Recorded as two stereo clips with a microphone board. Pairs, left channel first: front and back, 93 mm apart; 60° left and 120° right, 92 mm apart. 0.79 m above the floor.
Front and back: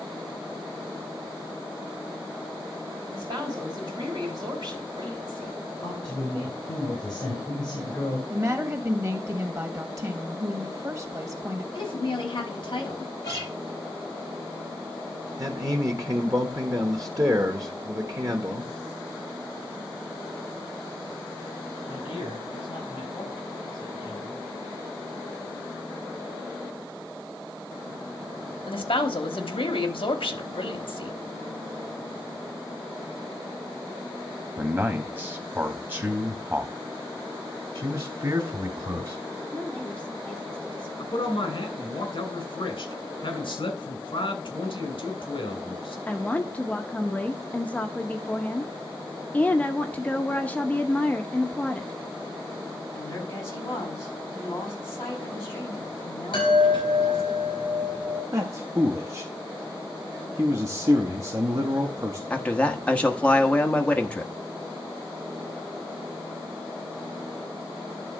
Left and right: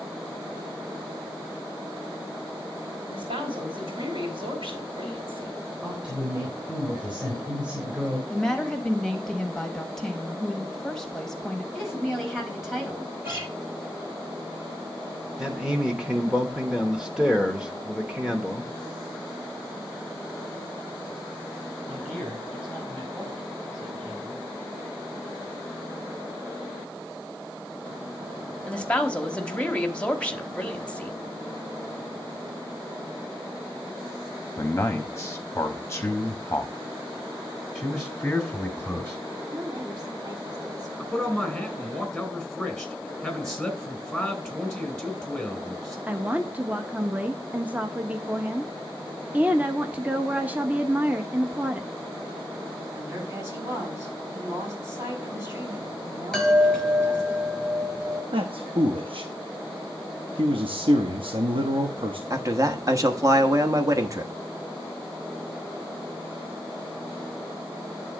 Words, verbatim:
Spousal is a dreary absorption. The matter had been named to him by D'Artagnan, who in the first place pointed... It isn't merely having a title. Aunt Amy came bumping down the stairs with a candle. My dear, it's not my fault, said An espousal is a dreary absorption of brilliancy. The nights are too hot. She was fearfully close. I put on my hat and walked out refreshed, having slept from five twenty until twelve. I want to walk humbly and softly before him, and I want to go where I shall be admired and applauded. Alert as he was, he lost sight of the street. That's foolish. He was a serious and literal person. After that, I shall fly away on my wedding trip.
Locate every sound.
3.1 s a woman speaking: 145° right, 3 m
5.8 s a woman speaking: 40° right, 3.5 m
8.3 s a woman speaking: 140° left, 1.3 m
11.7 s a woman speaking: 30° right, 4.5 m
13.2 s a guitar: 50° right, 4 m
15.4 s a man speaking: 160° left, 1.1 m
21.9 s a man speaking: 35° right, 5 m
28.7 s a woman speaking: 15° right, 1.1 m
34.6 s a man speaking: 115° left, 0.8 m
37.8 s a man speaking: 145° left, 1.6 m
39.5 s a woman speaking: 75° right, 2.5 m
41.0 s a man speaking: 25° right, 3 m
46.1 s a woman speaking: 60° right, 0.6 m
53.0 s a woman speaking: 55° right, 4.5 m
56.3 s a chime: 25° right, 5.5 m
58.3 s a man speaking: 125° right, 0.8 m
62.3 s a man speaking: 75° right, 1.0 m